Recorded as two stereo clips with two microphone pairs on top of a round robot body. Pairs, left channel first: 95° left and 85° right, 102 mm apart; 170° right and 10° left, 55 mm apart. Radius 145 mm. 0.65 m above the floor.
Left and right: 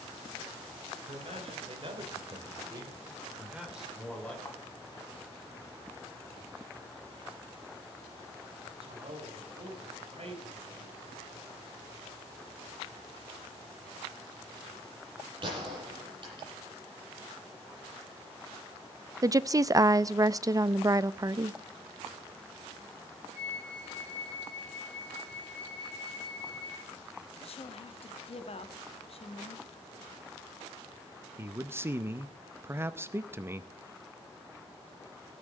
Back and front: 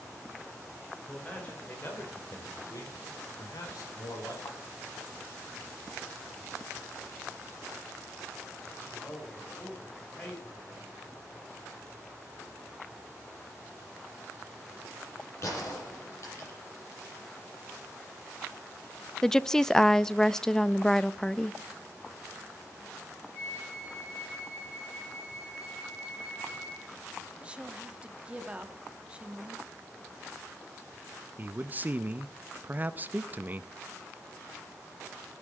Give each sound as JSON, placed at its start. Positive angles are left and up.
{"t": 1.1, "sound": "a man speaking", "azimuth_deg": -100, "distance_m": 4.5}
{"t": 4.5, "sound": "a thud", "azimuth_deg": 160, "distance_m": 1.7}
{"t": 8.8, "sound": "a man speaking", "azimuth_deg": -110, "distance_m": 4.5}
{"t": 15.4, "sound": "a gunshot", "azimuth_deg": -125, "distance_m": 8.5}
{"t": 19.2, "sound": "a woman speaking", "azimuth_deg": -95, "distance_m": 0.6}
{"t": 23.3, "sound": "a flute", "azimuth_deg": -140, "distance_m": 6.5}
{"t": 27.4, "sound": "a woman speaking", "azimuth_deg": 80, "distance_m": 1.7}
{"t": 31.4, "sound": "a man speaking", "azimuth_deg": -30, "distance_m": 0.7}